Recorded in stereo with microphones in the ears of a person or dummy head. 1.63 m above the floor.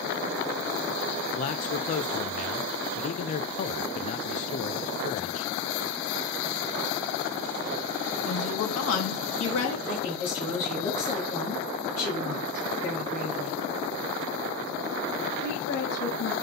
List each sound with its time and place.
1.3 s a man speaking: 40° left (ahead or behind), 0.5 m
8.2 s a woman speaking: 80° left, 3 m
9.9 s a woman speaking: 45° left (ahead or behind), 3.5 m
15.4 s a woman speaking: 55° left (ahead or behind), 1.9 m